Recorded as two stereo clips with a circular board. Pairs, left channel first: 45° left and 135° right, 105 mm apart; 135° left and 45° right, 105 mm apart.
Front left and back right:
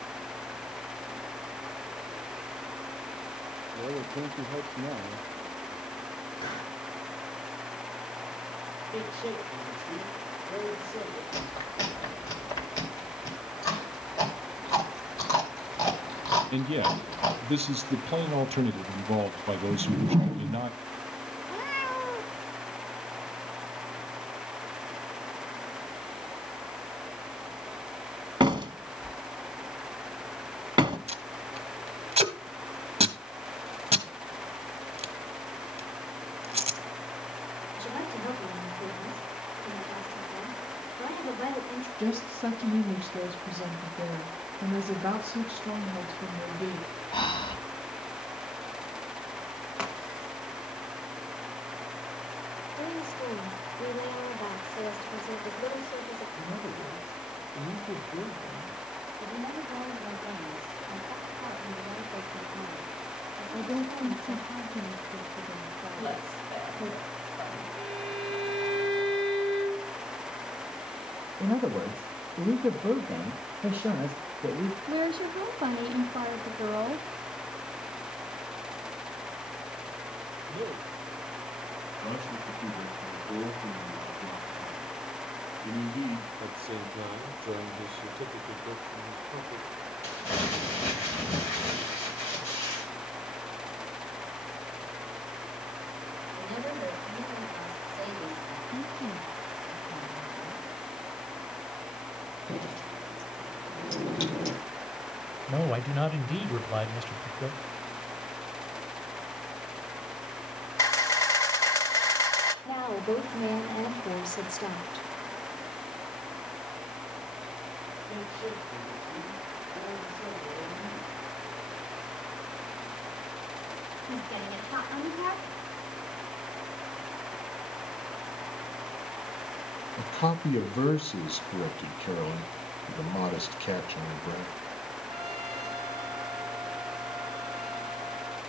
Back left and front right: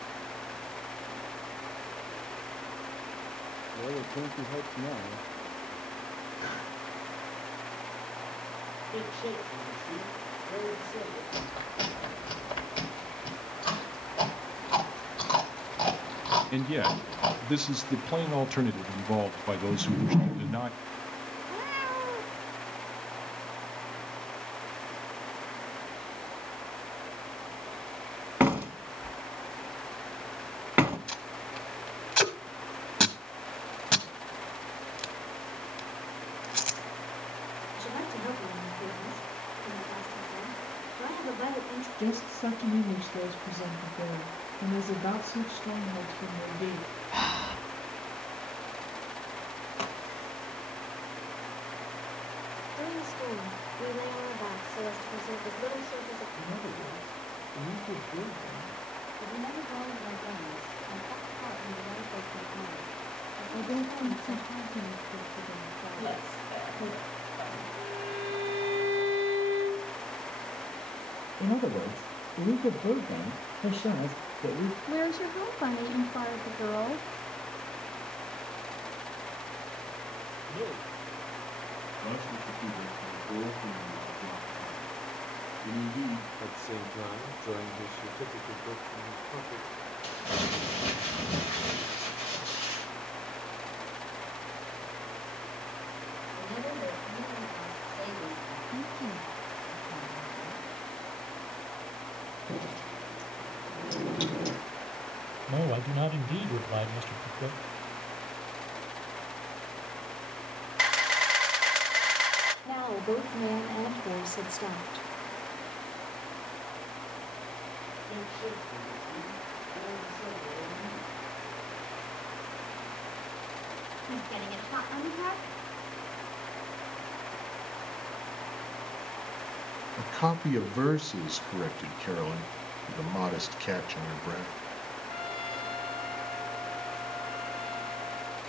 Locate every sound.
3.7 s a man speaking: 175° left, 0.5 m
6.4 s a hiss: 90° left, 5.5 m
8.9 s a man speaking: 110° left, 7 m
11.3 s chewing: 100° left, 2.5 m
16.5 s a man speaking: 130° right, 0.9 m
19.7 s a whoosh: 115° right, 1.0 m
21.5 s a cat meowing: 15° right, 0.9 m
28.4 s a door slam: 115° right, 1.0 m
31.1 s tape being pulled: 145° right, 1.0 m
37.8 s a woman speaking: 120° left, 5.5 m
42.0 s a woman speaking: 150° left, 1.5 m
47.1 s breathing: 55° left, 1.2 m
49.8 s a crack: 145° left, 1.3 m
52.8 s a woman speaking: 80° left, 1.2 m
56.4 s a man speaking: 110° left, 1.2 m
59.2 s a woman speaking: straight behind, 1.8 m
63.5 s a woman speaking: 145° left, 1.5 m
66.0 s a woman speaking: 125° left, 7.5 m
67.8 s a violin: 130° left, 3 m
71.4 s a man speaking: 150° left, 1.0 m
74.9 s a woman speaking: 175° right, 0.8 m
80.5 s a man speaking: 120° right, 0.7 m
82.0 s a man speaking: 100° left, 8 m
86.4 s a man speaking: 160° right, 0.9 m
90.0 s crumpling: 105° left, 6 m
96.3 s a woman speaking: 130° left, 5.5 m
98.7 s a woman speaking: 80° left, 1.8 m
102.5 s dripping: 90° left, 9 m
105.5 s a man speaking: 45° right, 0.7 m
110.8 s a camera shutter: 30° left, 0.8 m
112.7 s a woman speaking: 90° left, 1.2 m
118.1 s a man speaking: 105° left, 4.5 m
124.1 s a woman speaking: 165° left, 4 m
130.0 s a man speaking: 45° left, 0.9 m
135.1 s a trumpet: 175° left, 4 m